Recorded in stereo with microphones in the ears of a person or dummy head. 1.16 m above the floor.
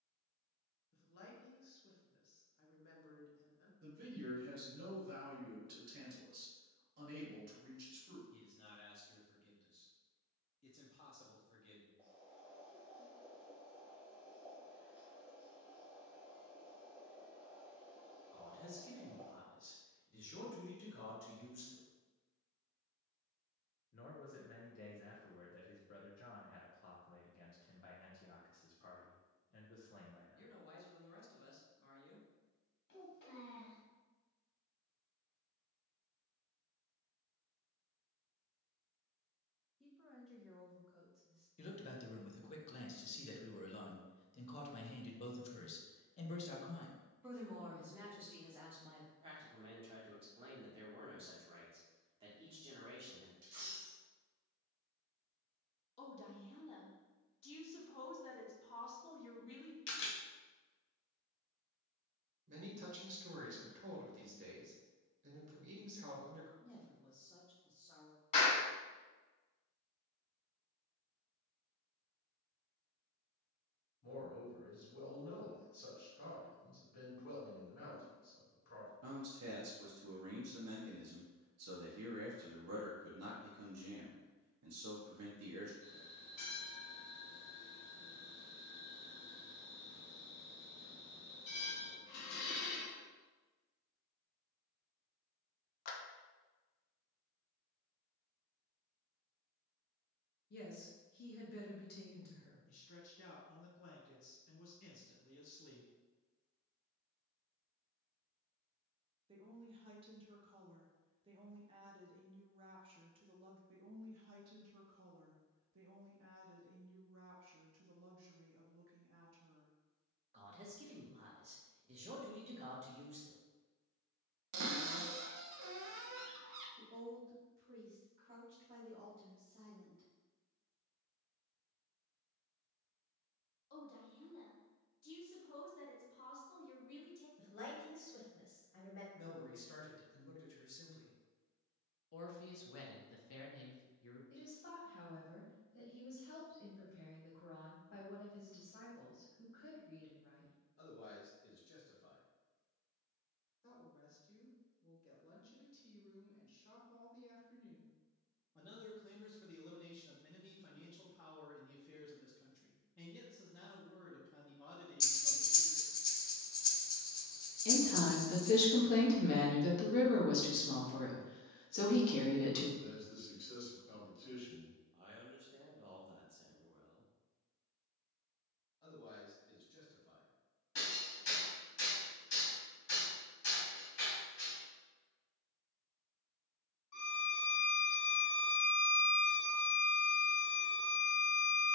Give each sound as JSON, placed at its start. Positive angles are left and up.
{"t": 0.9, "sound": "a woman speaking", "side_deg": 55, "distance_m": 1.2}
{"t": 3.8, "sound": "a man speaking", "side_deg": -50, "distance_m": 1.2}
{"t": 8.3, "sound": "a man speaking", "side_deg": 30, "distance_m": 0.9}
{"t": 12.0, "sound": "boiling", "side_deg": -5, "distance_m": 1.1}
{"t": 18.3, "sound": "a man speaking", "side_deg": 60, "distance_m": 1.7}
{"t": 23.9, "sound": "a man speaking", "side_deg": 50, "distance_m": 0.7}
{"t": 30.4, "sound": "a man speaking", "side_deg": 55, "distance_m": 1.2}
{"t": 32.9, "sound": "a child speaking", "side_deg": 55, "distance_m": 1.7}
{"t": 39.8, "sound": "a woman speaking", "side_deg": 0, "distance_m": 0.5}
{"t": 41.6, "sound": "a man speaking", "side_deg": 45, "distance_m": 0.8}
{"t": 47.2, "sound": "a woman speaking", "side_deg": -10, "distance_m": 0.9}
{"t": 49.2, "sound": "a man speaking", "side_deg": -25, "distance_m": 1.1}
{"t": 53.4, "sound": "a dropped coin", "side_deg": -45, "distance_m": 0.9}
{"t": 56.0, "sound": "a woman speaking", "side_deg": 40, "distance_m": 1.2}
{"t": 59.9, "sound": "a camera shutter", "side_deg": 65, "distance_m": 0.8}
{"t": 62.5, "sound": "a man speaking", "side_deg": -40, "distance_m": 1.3}
{"t": 66.6, "sound": "a woman speaking", "side_deg": 25, "distance_m": 1.0}
{"t": 68.3, "sound": "a clap", "side_deg": 40, "distance_m": 1.7}
{"t": 74.0, "sound": "a man speaking", "side_deg": 50, "distance_m": 1.7}
{"t": 79.0, "sound": "a man speaking", "side_deg": -80, "distance_m": 0.6}
{"t": 85.8, "sound": "a bell", "side_deg": 40, "distance_m": 1.3}
{"t": 92.1, "sound": "dishes clattering", "side_deg": 65, "distance_m": 0.9}
{"t": 95.8, "sound": "a clap", "side_deg": 50, "distance_m": 0.7}
{"t": 100.5, "sound": "a woman speaking", "side_deg": 45, "distance_m": 1.1}
{"t": 102.7, "sound": "a man speaking", "side_deg": 45, "distance_m": 0.9}
{"t": 109.3, "sound": "a woman speaking", "side_deg": -25, "distance_m": 0.5}
{"t": 113.7, "sound": "a woman speaking", "side_deg": -70, "distance_m": 0.6}
{"t": 120.3, "sound": "a man speaking", "side_deg": -30, "distance_m": 0.8}
{"t": 124.5, "sound": "a cupboard door", "side_deg": -75, "distance_m": 0.5}
{"t": 126.8, "sound": "a woman speaking", "side_deg": -40, "distance_m": 1.1}
{"t": 133.7, "sound": "a woman speaking", "side_deg": 50, "distance_m": 1.8}
{"t": 137.4, "sound": "a woman speaking", "side_deg": 55, "distance_m": 1.8}
{"t": 139.2, "sound": "a man speaking", "side_deg": 75, "distance_m": 1.5}
{"t": 142.1, "sound": "a man speaking", "side_deg": 80, "distance_m": 0.9}
{"t": 144.3, "sound": "a woman speaking", "side_deg": 55, "distance_m": 1.8}
{"t": 150.8, "sound": "a man speaking", "side_deg": 60, "distance_m": 1.0}
{"t": 153.6, "sound": "a woman speaking", "side_deg": 50, "distance_m": 1.7}
{"t": 158.6, "sound": "a man speaking", "side_deg": 15, "distance_m": 0.8}
{"t": 165.0, "sound": "breathing", "side_deg": 25, "distance_m": 0.7}
{"t": 167.7, "sound": "a woman speaking", "side_deg": 55, "distance_m": 1.1}
{"t": 172.8, "sound": "a man speaking", "side_deg": 60, "distance_m": 1.6}
{"t": 174.9, "sound": "a man speaking", "side_deg": -25, "distance_m": 0.7}
{"t": 178.8, "sound": "a man speaking", "side_deg": 30, "distance_m": 1.5}
{"t": 180.8, "sound": "hammering", "side_deg": 55, "distance_m": 1.9}
{"t": 186.9, "sound": "a violin", "side_deg": 45, "distance_m": 1.9}